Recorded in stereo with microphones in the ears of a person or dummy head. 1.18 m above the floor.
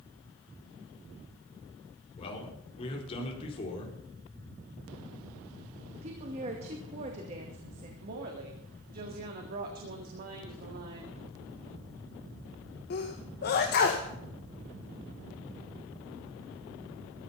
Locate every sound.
2.2 s a man speaking: 30° left (ahead or behind), 4 m
5.9 s a woman speaking: 40° right (ahead or behind), 2 m
8.0 s a woman speaking: 45° right (ahead or behind), 2 m
12.9 s a sneeze: 55° left (ahead or behind), 1.2 m